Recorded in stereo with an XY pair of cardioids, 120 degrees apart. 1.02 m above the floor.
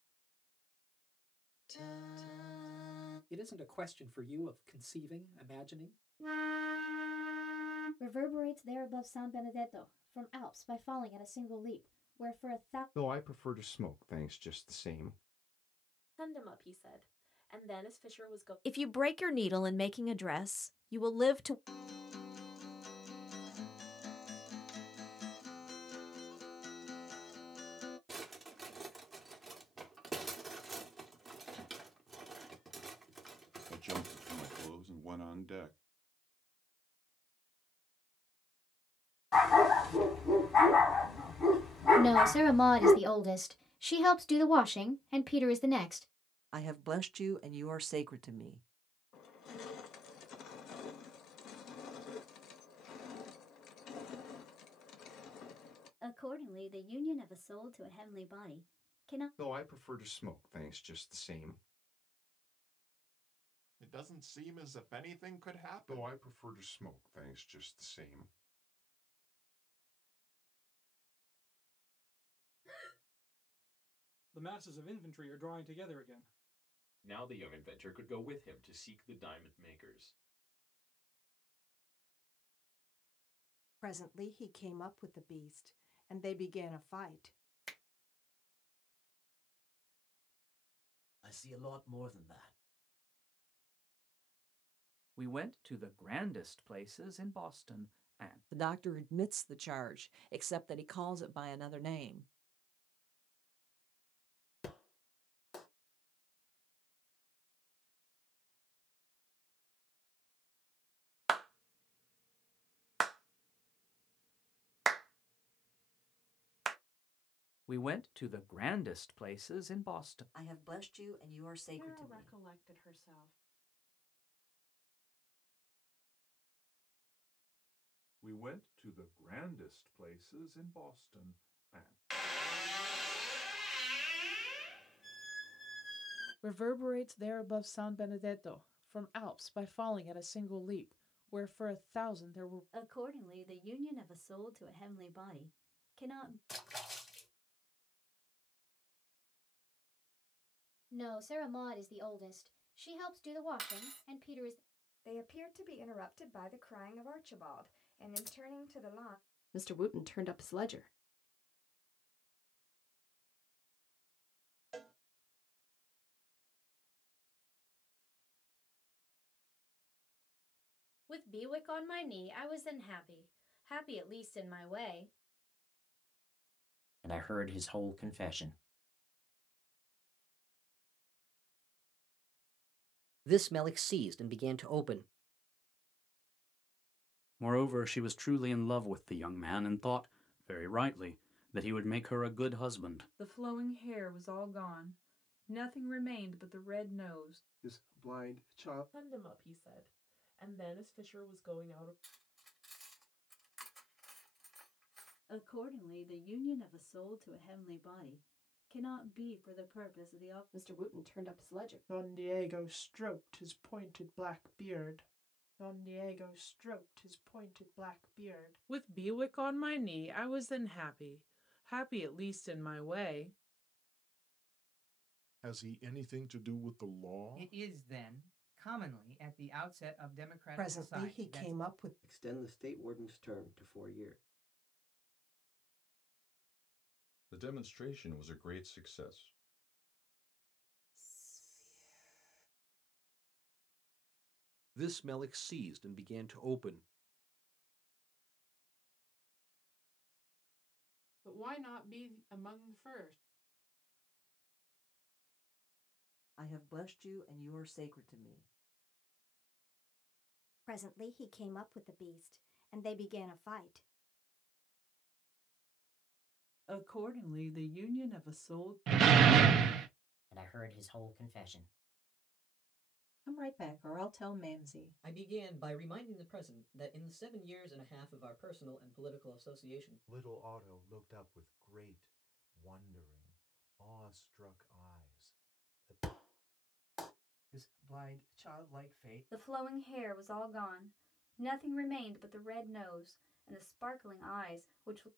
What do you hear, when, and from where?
1.7 s singing: 70° left, 0.7 m
3.3 s a man speaking: 5° left, 1.5 m
6.2 s a flute: 20° right, 1.3 m
8.0 s a woman speaking: 50° left, 2.5 m
12.9 s a man speaking: 65° left, 0.5 m
16.2 s a woman speaking: 20° left, 1.9 m
18.6 s a woman speaking: 15° left, 0.5 m
21.7 s a guitar: 35° left, 0.7 m
28.1 s a drawer: 15° right, 1.2 m
33.7 s a man speaking: 30° right, 0.9 m
39.3 s a dog barking: 35° left, 2.5 m
42.0 s a woman speaking: 15° left, 1.4 m
46.5 s a woman speaking: 45° right, 0.6 m
49.1 s crushing: 65° left, 0.7 m
56.0 s a woman speaking: 5° left, 1.4 m
59.4 s a man speaking: 30° left, 1.4 m
63.8 s a man speaking: 55° right, 1.0 m
65.9 s a man speaking: 5° left, 1.8 m
72.7 s breathing: 5° left, 2.5 m
74.3 s a man speaking: 5° left, 1.2 m
77.0 s a man speaking: 35° left, 2 m
83.8 s a woman speaking: 40° left, 0.7 m
87.7 s a finger snap: straight ahead, 1.7 m
91.2 s a man speaking: 35° left, 2.5 m
95.2 s a man speaking: 25° right, 0.8 m
98.5 s a woman speaking: 60° right, 0.5 m
104.6 s an explosion: 45° left, 2 m
111.3 s a clap: 30° right, 0.6 m
117.7 s a man speaking: 50° left, 0.6 m
120.3 s a woman speaking: 15° left, 2.5 m
121.8 s a woman speaking: 30° left, 1.9 m
128.2 s a man speaking: 25° left, 1.7 m
132.1 s a squeak: 20° left, 1.6 m
136.4 s a woman speaking: 25° left, 0.7 m
142.7 s a woman speaking: 20° right, 1.2 m
146.5 s a splash: 20° left, 1.6 m
150.9 s a woman speaking: 40° left, 2 m
153.6 s cutlery clinking: 30° right, 1.3 m
155.1 s a woman speaking: 35° left, 1.5 m
158.2 s scissors: 25° left, 0.7 m
159.5 s a woman speaking: 60° left, 0.6 m
164.7 s a cowbell: 25° right, 0.7 m
171.1 s a woman speaking: 35° left, 1.6 m
177.0 s a man speaking: straight ahead, 1.2 m
183.3 s a man speaking: 60° right, 0.5 m
187.4 s a man speaking: 10° left, 0.7 m
193.2 s a woman speaking: 30° left, 1.7 m
197.6 s a man speaking: 45° left, 2.5 m
198.9 s a woman speaking: 10° right, 1.6 m
202.0 s cutlery clinking: 5° right, 1.6 m
205.3 s a woman speaking: 45° left, 2.5 m
210.5 s a woman speaking: 10° left, 1.8 m
211.9 s a woman speaking: 5° right, 1.2 m
215.6 s a woman speaking: 40° left, 1.9 m
218.7 s a woman speaking: straight ahead, 0.8 m
225.4 s a man speaking: 40° right, 0.6 m
227.3 s a man speaking: 60° right, 1.2 m
230.6 s a woman speaking: 40° right, 1.2 m
232.0 s a man speaking: 10° left, 2.5 m
237.3 s a man speaking: 55° left, 0.9 m
240.9 s whispering: 25° left, 2 m
244.8 s a man speaking: 45° right, 0.6 m
251.2 s a woman speaking: 10° left, 1.8 m
256.4 s a woman speaking: 30° left, 0.9 m
260.7 s a woman speaking: 35° left, 0.7 m
266.7 s a woman speaking: 5° right, 1.3 m
268.9 s a door slam: 60° right, 0.7 m
270.3 s a man speaking: 40° left, 1.5 m
273.3 s a woman speaking: 40° left, 2 m
275.0 s a man speaking: 25° right, 1.3 m
280.1 s a man speaking: 20° left, 2.5 m
286.0 s an explosion: 25° left, 2.5 m
287.5 s a man speaking: 15° left, 3 m
289.3 s a woman speaking: 15° left, 2.5 m